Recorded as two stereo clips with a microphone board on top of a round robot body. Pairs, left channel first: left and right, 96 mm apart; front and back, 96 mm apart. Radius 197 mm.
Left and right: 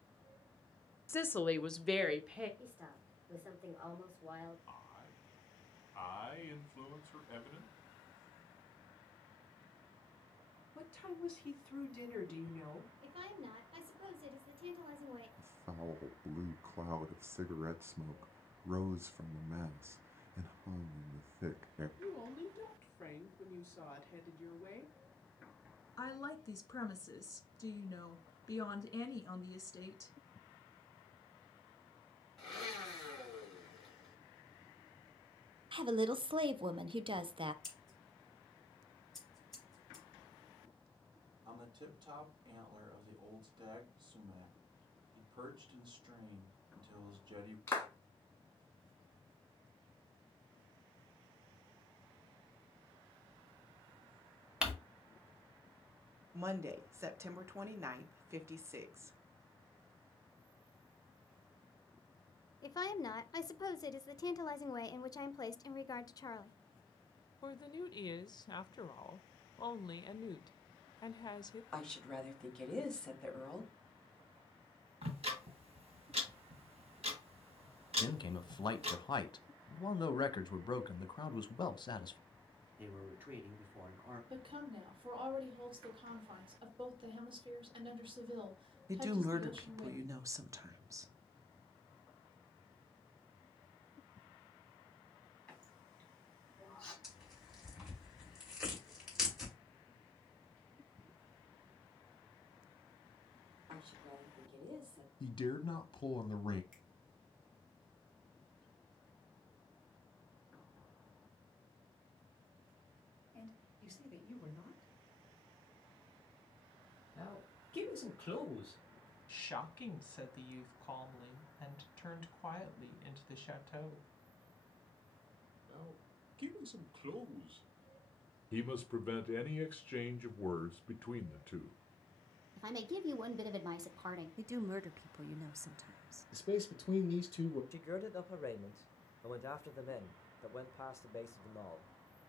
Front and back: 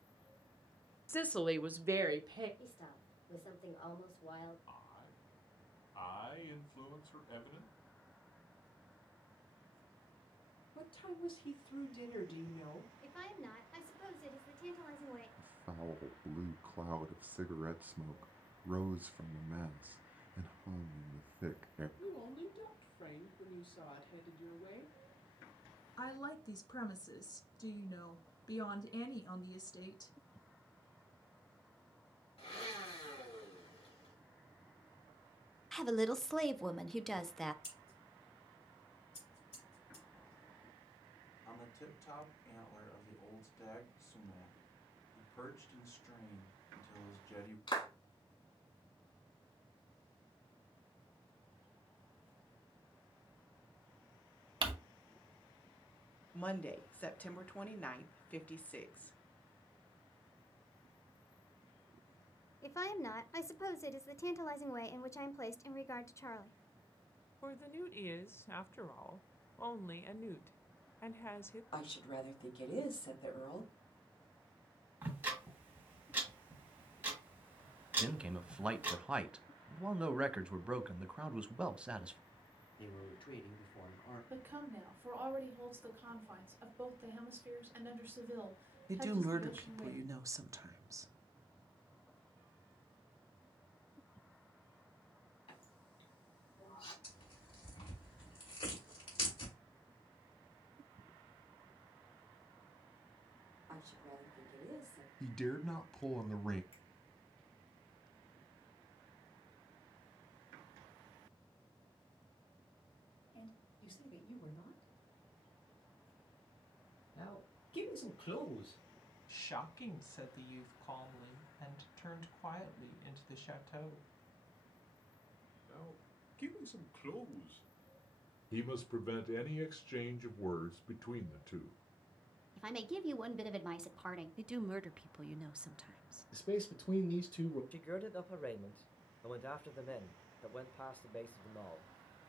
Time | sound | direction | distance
1.1 | a woman speaking | 45° left | 0.8 m
2.6 | a woman speaking | 15° right | 2.5 m
4.7 | a man speaking | 25° left | 1.4 m
10.8 | a woman speaking | 10° left | 2.5 m
13.0 | a woman speaking | 80° right | 1.4 m
15.4 | a man speaking | 125° right | 0.7 m
22.0 | a woman speaking | 20° left | 2 m
26.0 | a woman speaking | 35° left | 1.3 m
32.4 | a blender | straight ahead | 2.5 m
35.7 | a woman speaking | 85° right | 0.7 m
37.6 | scissors | straight ahead | 2.5 m
41.5 | a man speaking | 55° right | 1.5 m
47.7 | a clap | 20° left | 1.7 m
54.6 | crumpling | 170° right | 1.6 m
56.3 | a woman speaking | 60° right | 0.9 m
62.6 | a woman speaking | 50° left | 0.6 m
67.4 | a woman speaking | 60° left | 0.6 m
71.7 | a woman speaking | 10° left | 1.8 m
75.0 | ticking | 110° right | 1.6 m
78.0 | a man speaking | 105° left | 0.7 m
82.8 | a man speaking | 20° right | 1.8 m
84.3 | a woman speaking | 115° right | 1.5 m
88.9 | a woman speaking | 135° right | 0.9 m
95.5 | a running tap | 10° left | 2.5 m
97.0 | tearing paper | 5° right | 3 m
103.7 | a woman speaking | 130° right | 1.8 m
105.2 | a man speaking | 80° left | 0.8 m
106.7 | a finger snap | 15° right | 2.5 m
113.3 | a woman speaking | 10° left | 3 m
117.2 | a man speaking | 15° left | 2.5 m
119.3 | a woman speaking | 25° left | 1.5 m
125.7 | a man speaking | 70° right | 1.0 m
128.5 | a man speaking | 25° left | 0.8 m
132.6 | a woman speaking | 100° right | 0.9 m
134.4 | a woman speaking | 110° right | 0.5 m
136.3 | a man speaking | 40° left | 0.7 m
137.7 | a man speaking | 60° left | 0.8 m